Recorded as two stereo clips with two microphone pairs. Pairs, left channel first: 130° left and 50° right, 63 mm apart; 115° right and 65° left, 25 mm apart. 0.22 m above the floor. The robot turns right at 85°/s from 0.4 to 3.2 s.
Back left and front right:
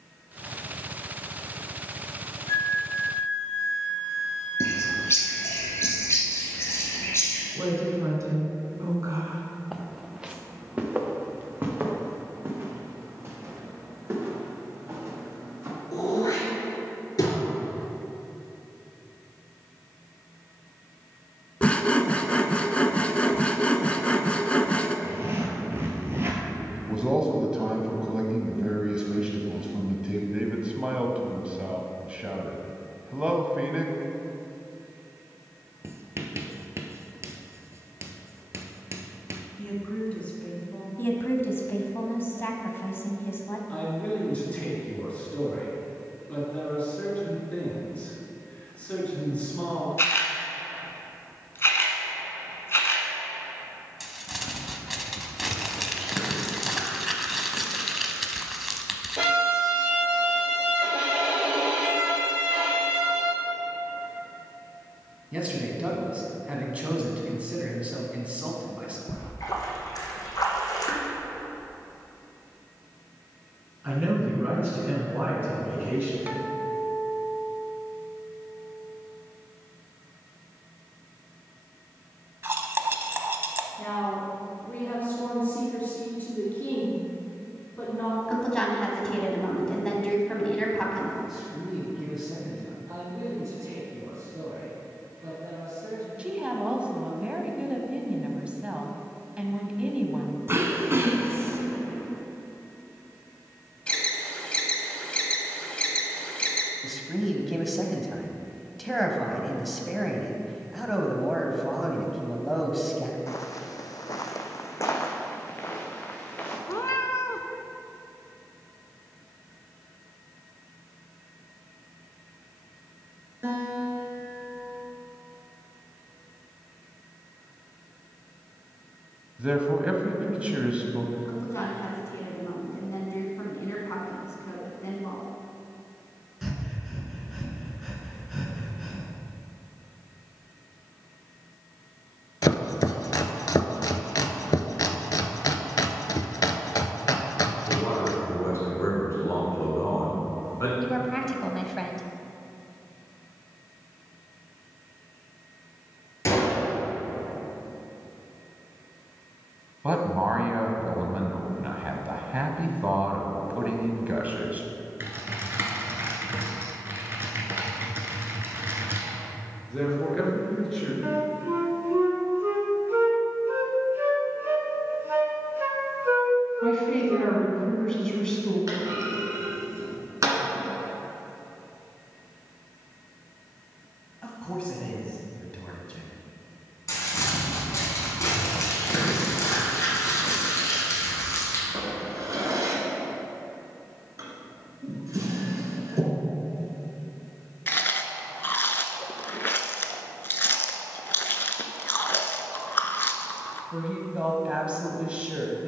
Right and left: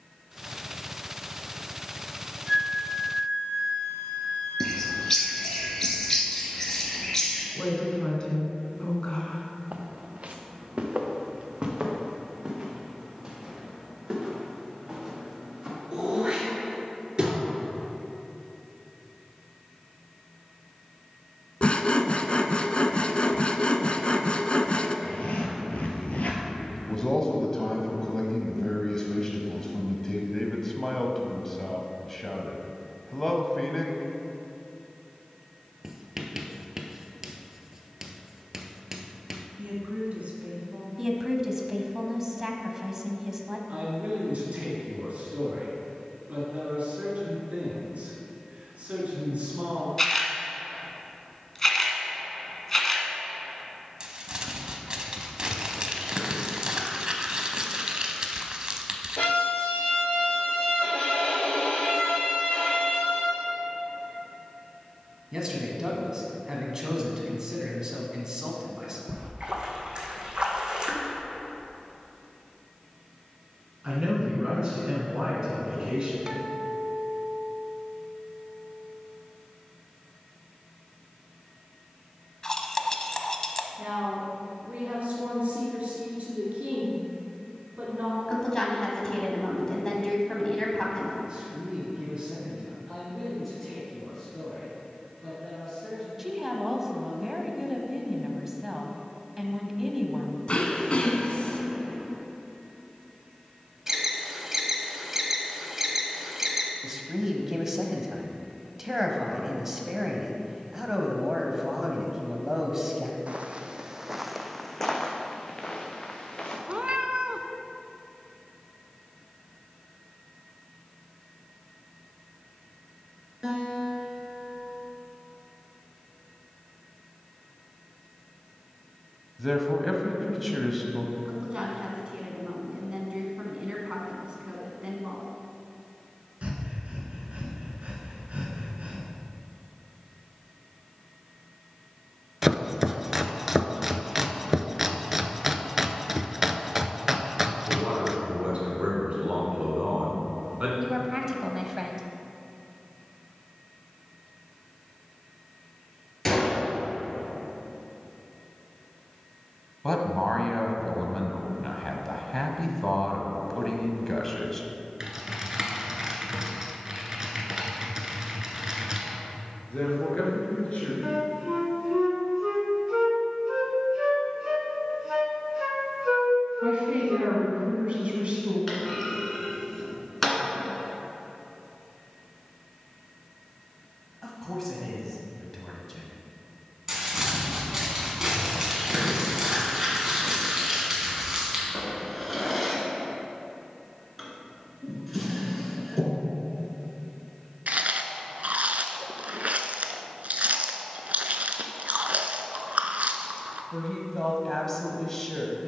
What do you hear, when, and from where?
2.5 s a flute: 135° left, 1.3 m; by 5.6 s 160° right, 1.3 m
4.6 s a bird: 175° left, 1.7 m
7.5 s a woman speaking: 65° right, 1.8 m
9.7 s footsteps: 40° left, 1.0 m; by 15.8 s 5° right, 4.5 m
15.9 s throat clearing: 120° left, 3 m
21.6 s sawing: 160° right, 0.5 m
25.1 s a zipper: 100° right, 1.6 m
26.7 s a man speaking: 100° right, 1.0 m
30.3 s a man speaking: 65° right, 1.0 m
35.8 s writing: 5° right, 0.9 m
39.6 s a woman speaking: 65° left, 2 m
41.0 s a woman speaking: 125° left, 1.1 m
43.7 s a man speaking: 60° left, 2.5 m
50.0 s a camera shutter: 170° left, 1.4 m
54.0 s crumpling: 35° left, 0.9 m
59.2 s a violin: 125° right, 3 m
65.3 s a man speaking: 10° left, 1.8 m
69.1 s a splash: 120° left, 2 m
73.8 s a man speaking: 5° left, 2 m
76.3 s a guitar: 5° left, 0.9 m
82.4 s cutlery clinking: 65° right, 0.7 m
83.8 s a woman speaking: 70° left, 2 m
88.3 s a woman speaking: 160° right, 1.8 m
91.2 s a man speaking: 30° left, 1.9 m
92.9 s a man speaking: 30° right, 3 m
96.2 s a woman speaking: straight ahead, 1.1 m
100.5 s throat clearing: 85° right, 1.0 m
103.9 s an alarm: 95° left, 1.0 m
106.8 s a man speaking: 40° left, 1.1 m
113.3 s footsteps: 95° left, 0.8 m; by 116.6 s 170° right, 2.0 m
116.7 s a cat meowing: 100° left, 0.6 m
123.4 s a guitar: 5° right, 2.0 m
129.4 s a man speaking: 25° right, 1.0 m
131.2 s a woman speaking: 105° left, 1.9 m
136.4 s breathing: 35° left, 1.9 m
142.4 s chopping: 140° left, 0.5 m
147.7 s a man speaking: 100° left, 2.5 m
150.8 s a woman speaking: 50° left, 0.9 m
156.2 s a gunshot: 170° left, 1.9 m
159.8 s a man speaking: 60° right, 1.1 m
165.0 s typing on a keyboard: straight ahead, 1.2 m
169.7 s a man speaking: 150° right, 3 m
171.0 s a flute: 5° right, 1.2 m
176.6 s a woman speaking: 55° left, 2 m
178.7 s a clunk: 35° right, 2 m
184.2 s a man speaking: straight behind, 1.3 m
186.9 s crumpling: 135° left, 2.5 m
191.7 s a drawer: 30° right, 1.8 m
197.7 s chewing: 80° left, 0.6 m
203.7 s a woman speaking: 70° right, 1.2 m